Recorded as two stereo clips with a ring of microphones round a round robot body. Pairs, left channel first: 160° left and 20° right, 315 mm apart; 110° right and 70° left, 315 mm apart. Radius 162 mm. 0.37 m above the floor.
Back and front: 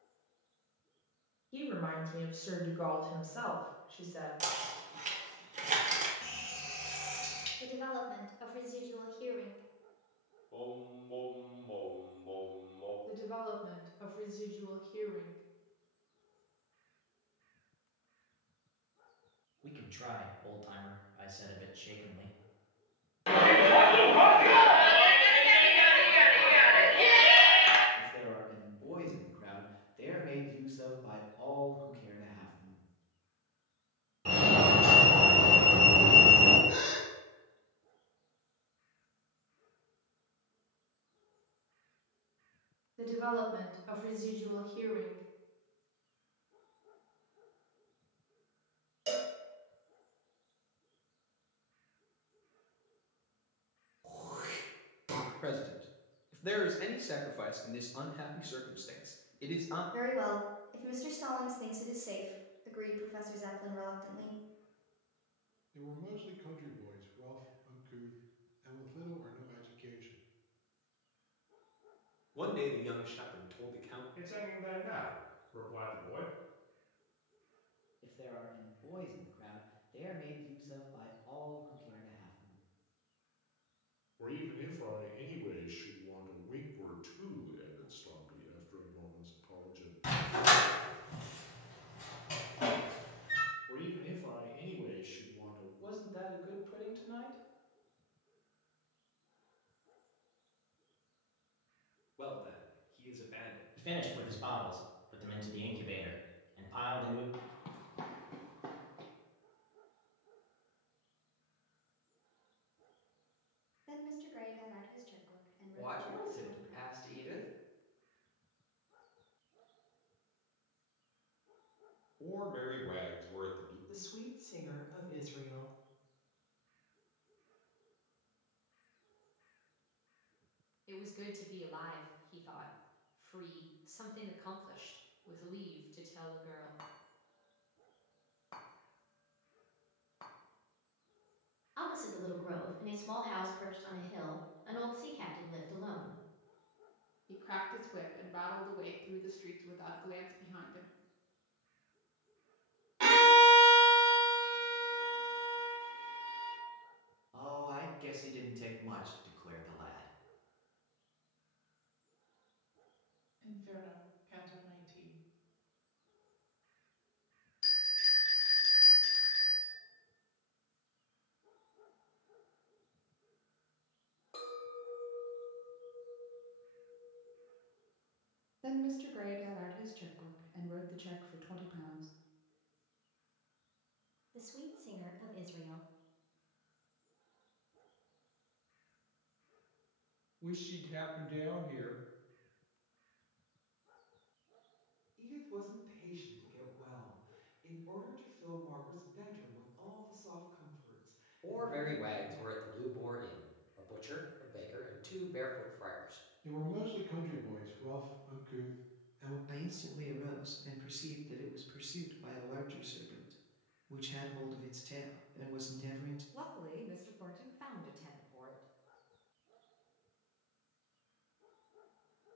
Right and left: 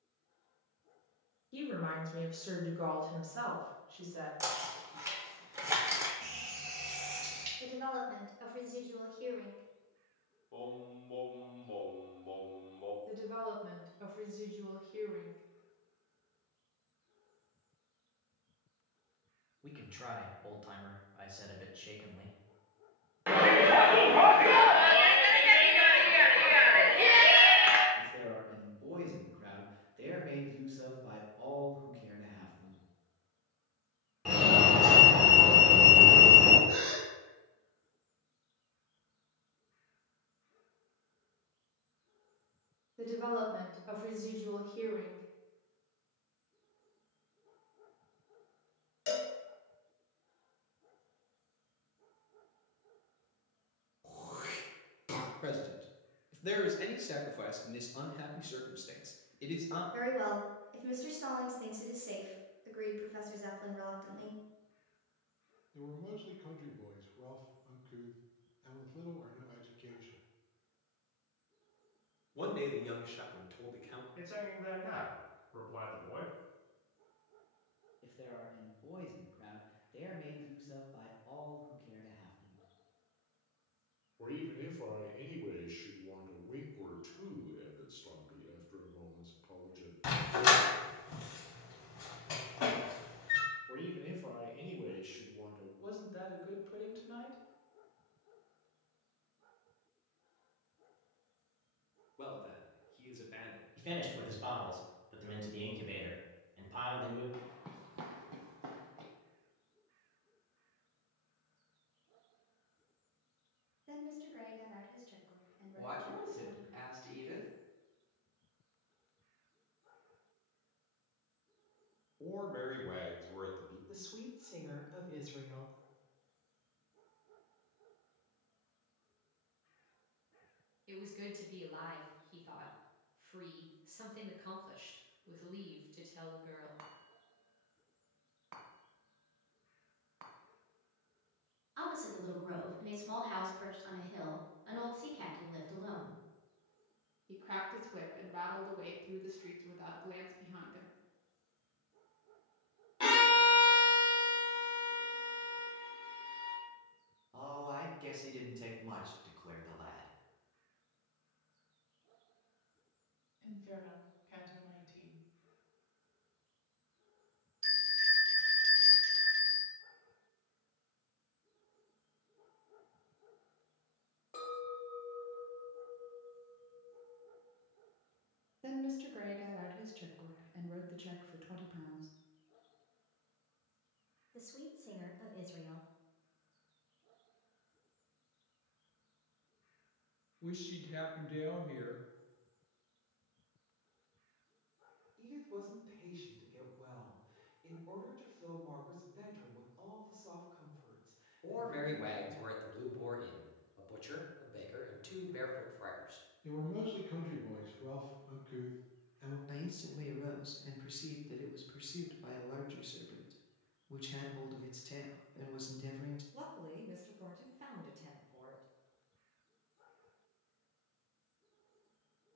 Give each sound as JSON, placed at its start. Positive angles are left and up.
{"t": 1.5, "sound": "a woman speaking", "azimuth_deg": -125, "distance_m": 1.0}
{"t": 4.4, "sound": "knocking", "azimuth_deg": 0, "distance_m": 0.6}
{"t": 6.2, "sound": "a running tap", "azimuth_deg": 85, "distance_m": 1.3}
{"t": 7.6, "sound": "a woman speaking", "azimuth_deg": 100, "distance_m": 1.0}
{"t": 10.5, "sound": "singing", "azimuth_deg": -130, "distance_m": 1.0}
{"t": 13.1, "sound": "a woman speaking", "azimuth_deg": 95, "distance_m": 1.0}
{"t": 19.6, "sound": "a man speaking", "azimuth_deg": -10, "distance_m": 0.9}
{"t": 23.3, "sound": "a shout", "azimuth_deg": 140, "distance_m": 0.8}
{"t": 28.0, "sound": "a man speaking", "azimuth_deg": 105, "distance_m": 1.2}
{"t": 34.2, "sound": "a fire alarm", "azimuth_deg": -20, "distance_m": 1.7}
{"t": 36.7, "sound": "a gasp", "azimuth_deg": 110, "distance_m": 1.1}
{"t": 43.0, "sound": "a woman speaking", "azimuth_deg": -5, "distance_m": 0.9}
{"t": 49.1, "sound": "a cowbell", "azimuth_deg": -85, "distance_m": 1.1}
{"t": 54.0, "sound": "throat clearing", "azimuth_deg": -50, "distance_m": 1.4}
{"t": 55.4, "sound": "a man speaking", "azimuth_deg": -125, "distance_m": 0.8}
{"t": 59.9, "sound": "a woman speaking", "azimuth_deg": 50, "distance_m": 1.1}
{"t": 65.7, "sound": "a man speaking", "azimuth_deg": -50, "distance_m": 0.9}
{"t": 72.3, "sound": "a man speaking", "azimuth_deg": -115, "distance_m": 1.4}
{"t": 74.2, "sound": "a man speaking", "azimuth_deg": -135, "distance_m": 1.6}
{"t": 78.0, "sound": "a man speaking", "azimuth_deg": -155, "distance_m": 0.8}
{"t": 84.2, "sound": "a man speaking", "azimuth_deg": 175, "distance_m": 1.1}
{"t": 90.0, "sound": "a dog barking", "azimuth_deg": -135, "distance_m": 1.0}
{"t": 93.7, "sound": "a man speaking", "azimuth_deg": 155, "distance_m": 0.9}
{"t": 95.8, "sound": "a woman speaking", "azimuth_deg": -135, "distance_m": 1.5}
{"t": 102.2, "sound": "a man speaking", "azimuth_deg": -155, "distance_m": 1.1}
{"t": 103.8, "sound": "a man speaking", "azimuth_deg": 35, "distance_m": 1.2}
{"t": 107.3, "sound": "footsteps", "azimuth_deg": -170, "distance_m": 0.7}
{"t": 113.9, "sound": "a woman speaking", "azimuth_deg": 70, "distance_m": 1.5}
{"t": 115.8, "sound": "a woman speaking", "azimuth_deg": 75, "distance_m": 1.8}
{"t": 122.2, "sound": "a man speaking", "azimuth_deg": -175, "distance_m": 1.0}
{"t": 123.9, "sound": "a woman speaking", "azimuth_deg": 155, "distance_m": 1.2}
{"t": 130.9, "sound": "a woman speaking", "azimuth_deg": 85, "distance_m": 1.2}
{"t": 136.8, "sound": "a chime", "azimuth_deg": 80, "distance_m": 0.7}
{"t": 141.8, "sound": "a woman speaking", "azimuth_deg": 75, "distance_m": 1.5}
{"t": 147.3, "sound": "a woman speaking", "azimuth_deg": 110, "distance_m": 1.1}
{"t": 153.0, "sound": "a violin", "azimuth_deg": -35, "distance_m": 1.1}
{"t": 157.3, "sound": "a man speaking", "azimuth_deg": 20, "distance_m": 1.2}
{"t": 163.4, "sound": "a woman speaking", "azimuth_deg": -65, "distance_m": 1.9}
{"t": 167.6, "sound": "a bell", "azimuth_deg": 120, "distance_m": 1.9}
{"t": 174.3, "sound": "a clink", "azimuth_deg": -150, "distance_m": 0.9}
{"t": 178.6, "sound": "a woman speaking", "azimuth_deg": 30, "distance_m": 0.9}
{"t": 184.3, "sound": "a woman speaking", "azimuth_deg": -45, "distance_m": 0.9}
{"t": 190.4, "sound": "a woman speaking", "azimuth_deg": -70, "distance_m": 1.1}
{"t": 195.2, "sound": "a woman speaking", "azimuth_deg": 10, "distance_m": 1.5}
{"t": 201.4, "sound": "a man speaking", "azimuth_deg": -130, "distance_m": 1.2}
{"t": 206.4, "sound": "a man speaking", "azimuth_deg": -60, "distance_m": 1.0}
{"t": 209.5, "sound": "a man speaking", "azimuth_deg": -60, "distance_m": 0.9}
{"t": 216.3, "sound": "a woman speaking", "azimuth_deg": 55, "distance_m": 0.8}